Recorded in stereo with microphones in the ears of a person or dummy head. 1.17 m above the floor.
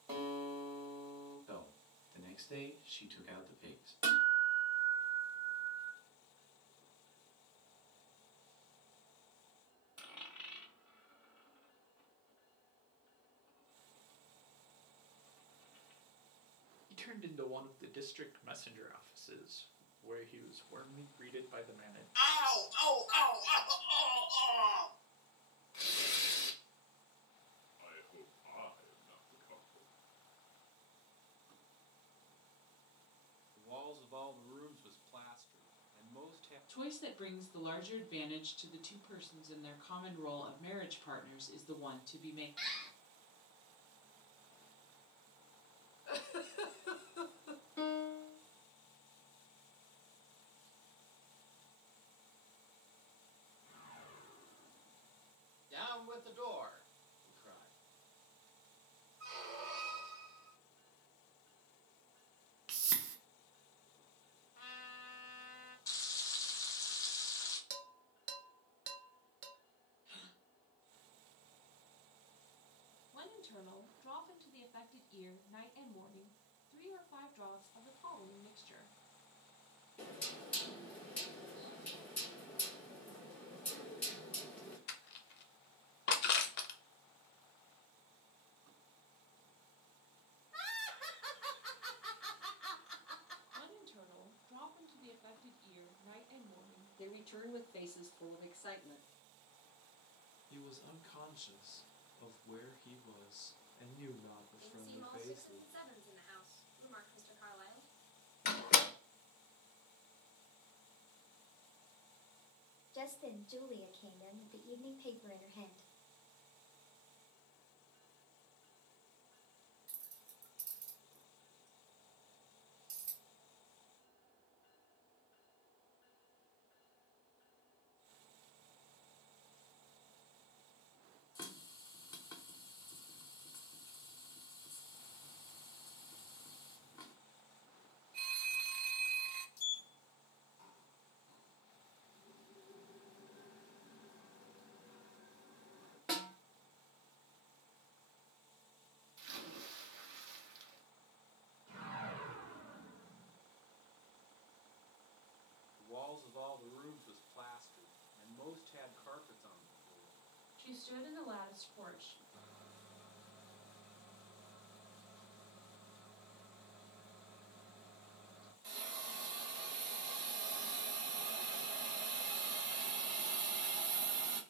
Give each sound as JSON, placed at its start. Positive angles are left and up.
{"t": 0.1, "sound": "a guitar", "side_deg": -15, "distance_m": 1.9}
{"t": 1.5, "sound": "a man speaking", "side_deg": -5, "distance_m": 2.0}
{"t": 4.0, "sound": "a guitar", "side_deg": -30, "distance_m": 0.9}
{"t": 10.0, "sound": "a dropped coin", "side_deg": -5, "distance_m": 1.7}
{"t": 16.9, "sound": "a man speaking", "side_deg": -45, "distance_m": 0.6}
{"t": 22.1, "sound": "a shout", "side_deg": 50, "distance_m": 0.9}
{"t": 25.7, "sound": "tearing paper", "side_deg": 30, "distance_m": 1.3}
{"t": 27.8, "sound": "a man speaking", "side_deg": 50, "distance_m": 0.9}
{"t": 33.6, "sound": "a man speaking", "side_deg": -35, "distance_m": 0.9}
{"t": 36.7, "sound": "a woman speaking", "side_deg": 30, "distance_m": 0.9}
{"t": 42.6, "sound": "a bird", "side_deg": 5, "distance_m": 0.8}
{"t": 46.1, "sound": "a giggle", "side_deg": 55, "distance_m": 0.7}
{"t": 47.8, "sound": "a piano", "side_deg": 20, "distance_m": 1.0}
{"t": 53.6, "sound": "a whoosh", "side_deg": 40, "distance_m": 1.6}
{"t": 55.7, "sound": "a man speaking", "side_deg": -10, "distance_m": 1.7}
{"t": 59.2, "sound": "a squeak", "side_deg": -55, "distance_m": 1.1}
{"t": 62.7, "sound": "a whoosh", "side_deg": -75, "distance_m": 0.7}
{"t": 64.5, "sound": "a trumpet", "side_deg": 50, "distance_m": 1.0}
{"t": 65.9, "sound": "frying", "side_deg": 25, "distance_m": 0.6}
{"t": 67.7, "sound": "dishes clattering", "side_deg": -50, "distance_m": 0.6}
{"t": 70.0, "sound": "a gasp", "side_deg": -10, "distance_m": 2.0}
{"t": 73.1, "sound": "a woman speaking", "side_deg": 65, "distance_m": 0.9}
{"t": 80.0, "sound": "knocking", "side_deg": 10, "distance_m": 1.6}
{"t": 84.9, "sound": "crushing", "side_deg": 60, "distance_m": 0.8}
{"t": 90.5, "sound": "laughter", "side_deg": 5, "distance_m": 1.8}
{"t": 93.5, "sound": "a woman speaking", "side_deg": -20, "distance_m": 1.0}
{"t": 97.0, "sound": "a woman speaking", "side_deg": 35, "distance_m": 0.9}
{"t": 100.5, "sound": "a man speaking", "side_deg": 50, "distance_m": 1.0}
{"t": 104.6, "sound": "a woman speaking", "side_deg": -60, "distance_m": 1.2}
{"t": 108.5, "sound": "a door slam", "side_deg": 45, "distance_m": 0.5}
{"t": 112.9, "sound": "a woman speaking", "side_deg": 25, "distance_m": 1.7}
{"t": 119.9, "sound": "keys jangling", "side_deg": -50, "distance_m": 0.8}
{"t": 131.3, "sound": "a running tap", "side_deg": 20, "distance_m": 0.6}
{"t": 138.1, "sound": "a phone ringing", "side_deg": -45, "distance_m": 0.6}
{"t": 139.6, "sound": "a sliding door", "side_deg": 80, "distance_m": 0.8}
{"t": 146.1, "sound": "a snare drum", "side_deg": 5, "distance_m": 1.2}
{"t": 149.2, "sound": "a splash", "side_deg": -60, "distance_m": 0.9}
{"t": 151.7, "sound": "a whoosh", "side_deg": -70, "distance_m": 1.1}
{"t": 155.8, "sound": "a man speaking", "side_deg": 20, "distance_m": 1.2}
{"t": 160.6, "sound": "a woman speaking", "side_deg": -5, "distance_m": 2.0}
{"t": 162.3, "sound": "a microwave", "side_deg": 0, "distance_m": 0.8}
{"t": 168.6, "sound": "a hiss", "side_deg": -20, "distance_m": 1.7}